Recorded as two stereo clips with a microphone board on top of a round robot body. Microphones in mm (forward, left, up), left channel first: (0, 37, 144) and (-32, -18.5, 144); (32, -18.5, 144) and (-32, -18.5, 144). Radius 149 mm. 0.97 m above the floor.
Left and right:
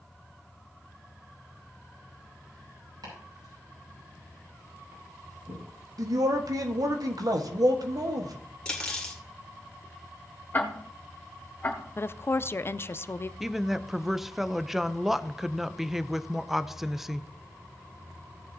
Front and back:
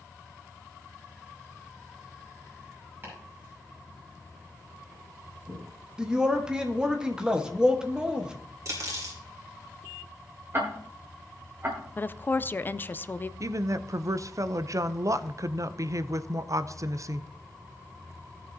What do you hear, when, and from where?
3.0 s chopping: 120° right, 6 m
6.0 s a man speaking: 105° right, 1.4 m
8.7 s cutlery clinking: 135° left, 2.5 m
10.5 s ticking: 120° left, 1.4 m
12.0 s a woman speaking: 40° left, 0.6 m
13.4 s a woman speaking: 155° left, 0.7 m